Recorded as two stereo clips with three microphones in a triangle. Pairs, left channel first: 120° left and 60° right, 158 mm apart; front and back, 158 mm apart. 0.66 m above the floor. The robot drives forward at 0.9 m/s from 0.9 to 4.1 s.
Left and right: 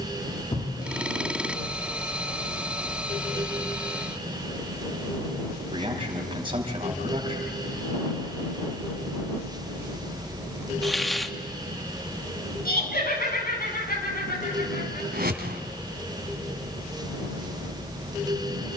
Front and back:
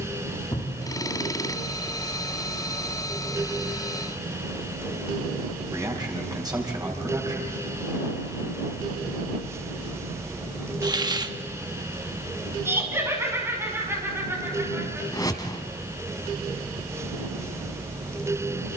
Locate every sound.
0.5 s a thud: 65° left, 8 m
5.7 s a man speaking: 115° right, 5.5 m
10.8 s a hiss: 150° right, 1.1 m
12.7 s laughter: 105° left, 7 m
15.1 s a whoosh: 65° right, 2.5 m